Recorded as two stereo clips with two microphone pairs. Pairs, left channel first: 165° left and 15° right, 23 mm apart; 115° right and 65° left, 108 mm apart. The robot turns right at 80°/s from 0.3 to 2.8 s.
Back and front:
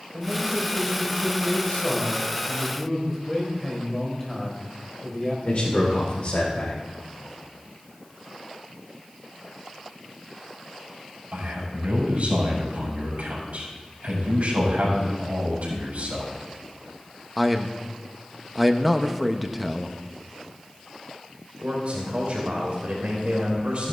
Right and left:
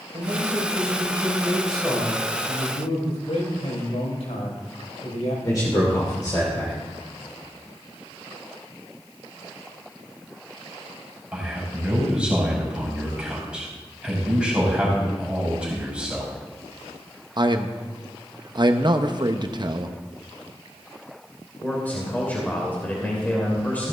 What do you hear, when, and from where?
0.1 s a man speaking: 40° left, 4.5 m; by 5.3 s 120° right, 4.5 m
5.5 s a man speaking: 170° right, 3 m
11.3 s a man speaking: 15° right, 5 m
17.4 s a man speaking: 75° left, 0.9 m
21.6 s a man speaking: 40° right, 3 m